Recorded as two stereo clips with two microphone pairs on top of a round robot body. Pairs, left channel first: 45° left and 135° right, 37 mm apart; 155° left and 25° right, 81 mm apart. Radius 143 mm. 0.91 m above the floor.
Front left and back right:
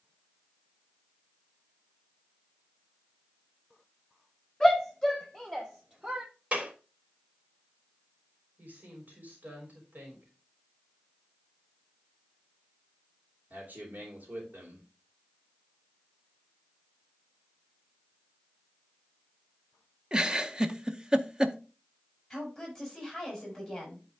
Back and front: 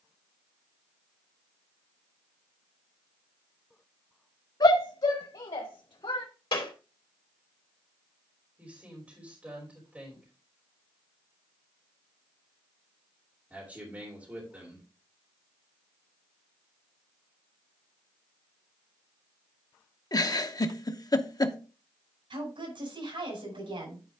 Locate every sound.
4.6 s a shout: 125° left, 1.3 m; by 6.3 s 170° left, 1.2 m
6.5 s a clap: 175° left, 3 m
8.6 s a woman speaking: 100° right, 3.5 m
13.5 s a man speaking: 95° right, 3.5 m
20.1 s a giggle: 175° left, 0.9 m
22.3 s a woman speaking: 35° right, 5 m